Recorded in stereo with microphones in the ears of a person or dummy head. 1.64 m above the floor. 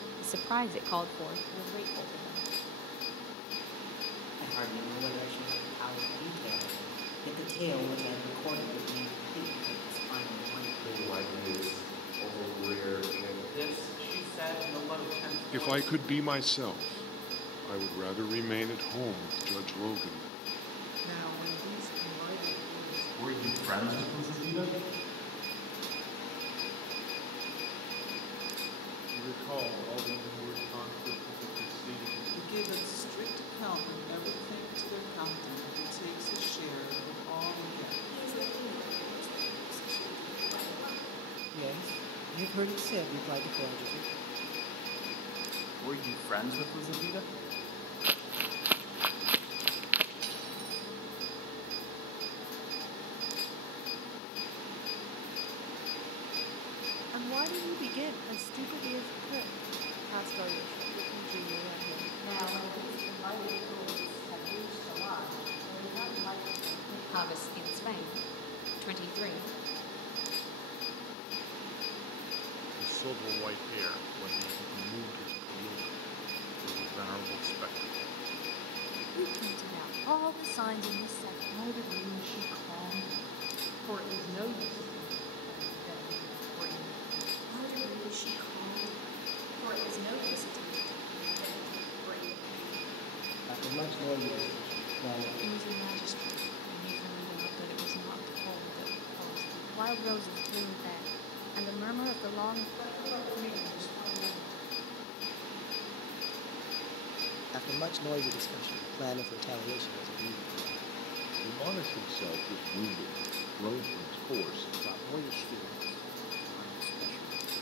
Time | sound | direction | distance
0.2 | a woman speaking | 50° right (ahead or behind) | 0.6 m
4.4 | a man speaking | 30° left (ahead or behind) | 3 m
10.8 | a man speaking | 15° left (ahead or behind) | 6.5 m
13.4 | a woman speaking | 5° left (ahead or behind) | 7.5 m
15.5 | a man speaking | 10° left (ahead or behind) | 0.8 m
21.0 | a woman speaking | 65° right (ahead or behind) | 2 m
23.2 | a man speaking | 20° right (ahead or behind) | 9 m
29.1 | a man speaking | 5° right (ahead or behind) | 2 m
32.3 | a woman speaking | 85° left | 3.5 m
38.1 | a woman speaking | 70° left (ahead or behind) | 7 m
41.5 | a man speaking | 40° right (ahead or behind) | 1.4 m
45.8 | a man speaking | 15° left (ahead or behind) | 2 m
48.0 | crumpling | 5° right (ahead or behind) | 0.7 m
50.2 | cutlery clinking | 55° right (ahead or behind) | 6 m
57.1 | a woman speaking | 40° right (ahead or behind) | 0.7 m
62.2 | a woman speaking | 20° left (ahead or behind) | 10 m
67.1 | a woman speaking | 55° left (ahead or behind) | 3 m
72.8 | a man speaking | 20° right (ahead or behind) | 0.5 m
79.2 | a woman speaking | 65° left (ahead or behind) | 0.9 m
81.5 | a woman speaking | centre (ahead or behind) | 2 m
87.5 | a woman speaking | 60° right (ahead or behind) | 4 m
93.5 | a man speaking | 35° left (ahead or behind) | 3 m
95.4 | a woman speaking | 75° left (ahead or behind) | 3 m
99.8 | a woman speaking | 50° left (ahead or behind) | 0.7 m
102.8 | a woman speaking | 60° left (ahead or behind) | 6.5 m
107.5 | a man speaking | 25° left (ahead or behind) | 0.8 m
111.4 | a man speaking | 30° left (ahead or behind) | 1.1 m
114.8 | a man speaking | 60° left (ahead or behind) | 0.8 m